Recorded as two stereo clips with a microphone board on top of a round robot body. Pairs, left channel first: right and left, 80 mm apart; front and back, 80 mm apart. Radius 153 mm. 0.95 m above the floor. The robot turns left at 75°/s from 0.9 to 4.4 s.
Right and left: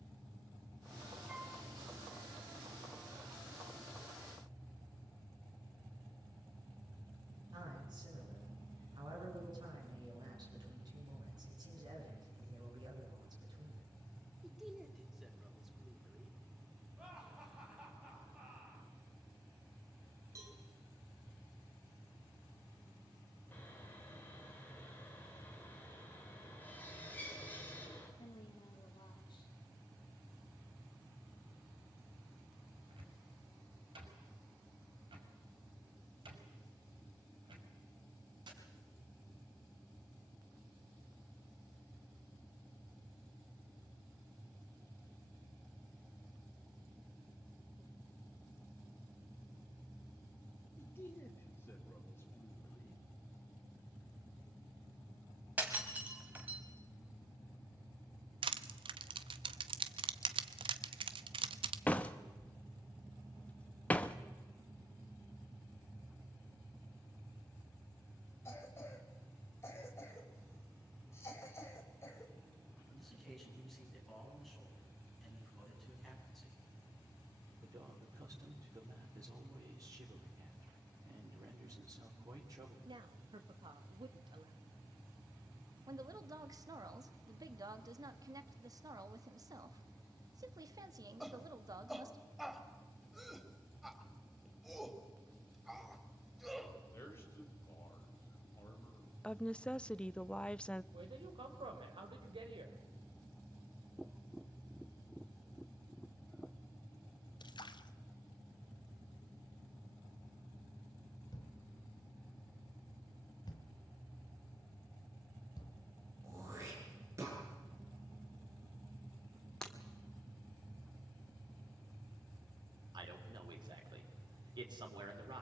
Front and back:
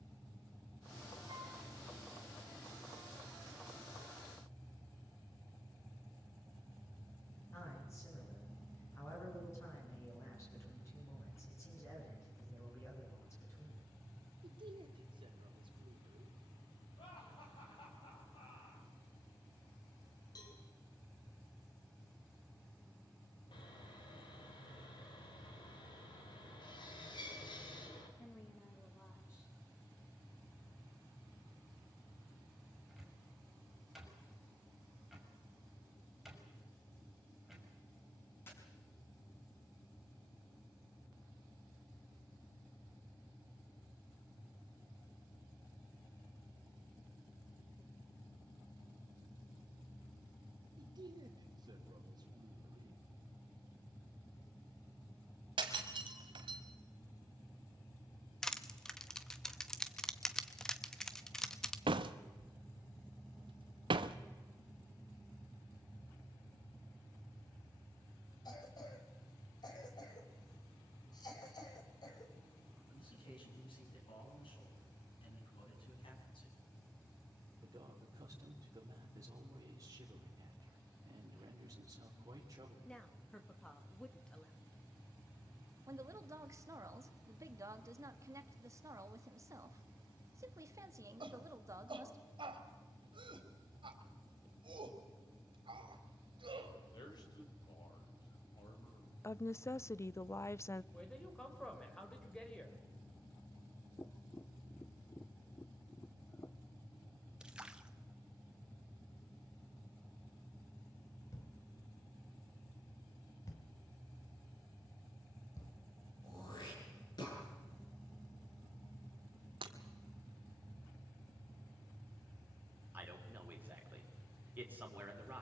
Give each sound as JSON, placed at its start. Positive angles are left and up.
{"t": 1.3, "sound": "a flute", "azimuth_deg": 175, "distance_m": 7.0}
{"t": 7.5, "sound": "a man speaking", "azimuth_deg": 55, "distance_m": 9.5}
{"t": 14.4, "sound": "a man speaking", "azimuth_deg": 175, "distance_m": 3.5}
{"t": 17.0, "sound": "laughter", "azimuth_deg": 10, "distance_m": 8.5}
{"t": 20.4, "sound": "a cowbell", "azimuth_deg": 40, "distance_m": 5.0}
{"t": 23.5, "sound": "sawing", "azimuth_deg": -25, "distance_m": 3.5}
{"t": 28.2, "sound": "a woman speaking", "azimuth_deg": -55, "distance_m": 3.5}
{"t": 32.9, "sound": "a cupboard door", "azimuth_deg": 90, "distance_m": 6.0}
{"t": 38.5, "sound": "a dropped coin", "azimuth_deg": 65, "distance_m": 4.5}
{"t": 50.8, "sound": "a man speaking", "azimuth_deg": -155, "distance_m": 1.9}
{"t": 55.6, "sound": "breaking glass", "azimuth_deg": 160, "distance_m": 1.4}
{"t": 58.4, "sound": "crushing", "azimuth_deg": 85, "distance_m": 0.7}
{"t": 61.9, "sound": "a door slam", "azimuth_deg": -165, "distance_m": 0.9}
{"t": 68.5, "sound": "a cough", "azimuth_deg": -35, "distance_m": 5.0}
{"t": 72.9, "sound": "a man speaking", "azimuth_deg": -5, "distance_m": 9.0}
{"t": 77.6, "sound": "a man speaking", "azimuth_deg": 130, "distance_m": 3.5}
{"t": 82.8, "sound": "a woman speaking", "azimuth_deg": 80, "distance_m": 2.0}
{"t": 85.9, "sound": "a woman speaking", "azimuth_deg": 130, "distance_m": 2.0}
{"t": 91.2, "sound": "a shout", "azimuth_deg": 175, "distance_m": 3.5}
{"t": 96.9, "sound": "a man speaking", "azimuth_deg": -30, "distance_m": 5.0}
{"t": 99.2, "sound": "a woman speaking", "azimuth_deg": -25, "distance_m": 0.6}
{"t": 100.9, "sound": "a man speaking", "azimuth_deg": 80, "distance_m": 4.0}
{"t": 104.0, "sound": "tapping", "azimuth_deg": -10, "distance_m": 0.9}
{"t": 107.4, "sound": "a splash", "azimuth_deg": -100, "distance_m": 1.4}
{"t": 111.3, "sound": "a thud", "azimuth_deg": -50, "distance_m": 1.4}
{"t": 116.2, "sound": "throat clearing", "azimuth_deg": 35, "distance_m": 7.0}
{"t": 119.6, "sound": "breaking glass", "azimuth_deg": -175, "distance_m": 1.6}
{"t": 122.9, "sound": "a man speaking", "azimuth_deg": 110, "distance_m": 4.5}